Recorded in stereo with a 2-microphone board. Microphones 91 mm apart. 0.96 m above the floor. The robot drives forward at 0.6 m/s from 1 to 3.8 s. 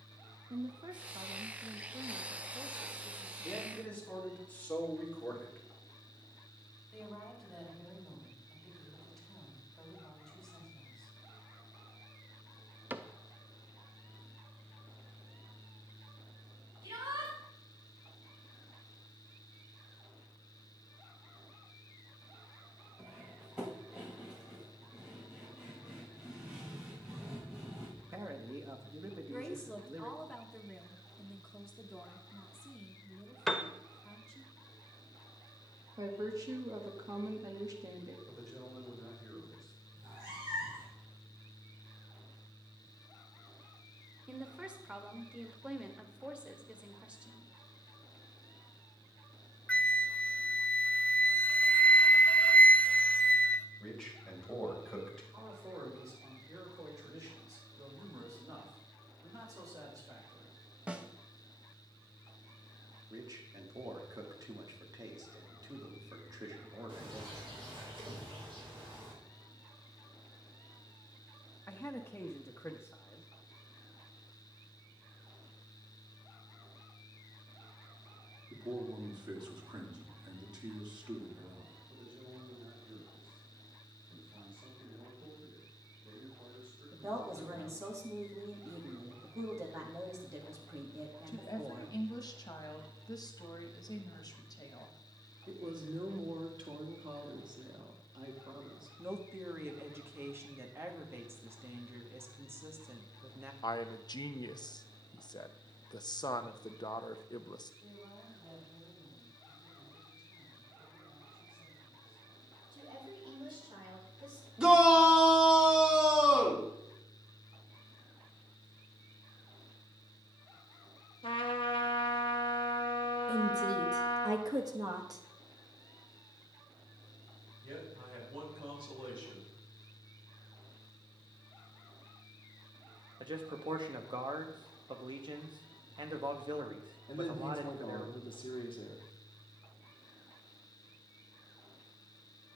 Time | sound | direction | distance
0.5 | a woman speaking | 55° right (ahead or behind) | 0.7 m
3.4 | a man speaking | 20° left (ahead or behind) | 2.5 m
6.9 | a woman speaking | 5° left (ahead or behind) | 5 m
12.9 | a cupboard door | 20° right (ahead or behind) | 0.5 m
16.8 | a shout | 50° right (ahead or behind) | 4 m
23.0 | cutlery clinking | 10° right (ahead or behind) | 3.5 m
28.0 | a man speaking | 30° right (ahead or behind) | 1.2 m
29.3 | a woman speaking | centre (ahead or behind) | 0.9 m
33.5 | a piano | centre (ahead or behind) | 0.7 m
36.0 | a woman speaking | 40° right (ahead or behind) | 1.6 m
38.3 | a man speaking | centre (ahead or behind) | 4.5 m
40.0 | a cat meowing | 75° right (ahead or behind) | 6 m
44.3 | a woman speaking | 10° right (ahead or behind) | 1.2 m
49.7 | a flute | 15° left (ahead or behind) | 0.5 m
53.8 | a man speaking | 5° left (ahead or behind) | 4.5 m
55.3 | a man speaking | 40° right (ahead or behind) | 5 m
60.9 | a snare drum | 15° right (ahead or behind) | 0.9 m
63.1 | a man speaking | 40° right (ahead or behind) | 1.8 m
66.9 | a bird | 65° right (ahead or behind) | 4 m
71.7 | a man speaking | 25° left (ahead or behind) | 0.7 m
78.5 | a man speaking | 55° right (ahead or behind) | 2.5 m
81.9 | a man speaking | 70° right (ahead or behind) | 4 m
86.9 | a woman speaking | 35° right (ahead or behind) | 2 m
91.3 | a woman speaking | 45° left (ahead or behind) | 1.3 m
95.5 | a woman speaking | 55° right (ahead or behind) | 1.9 m
99.0 | a woman speaking | 25° right (ahead or behind) | 1.4 m
103.6 | a man speaking | 50° left (ahead or behind) | 0.6 m
107.8 | a woman speaking | 20° right (ahead or behind) | 5 m
112.7 | a woman speaking | 55° right (ahead or behind) | 5.5 m
114.6 | a shout | 10° right (ahead or behind) | 2 m
121.2 | a trumpet | 80° left | 1.1 m
123.3 | a woman speaking | 45° right (ahead or behind) | 1.3 m
127.6 | a man speaking | 70° right (ahead or behind) | 4.5 m
133.2 | a man speaking | 55° right (ahead or behind) | 1.1 m
137.1 | a man speaking | 65° left (ahead or behind) | 2.0 m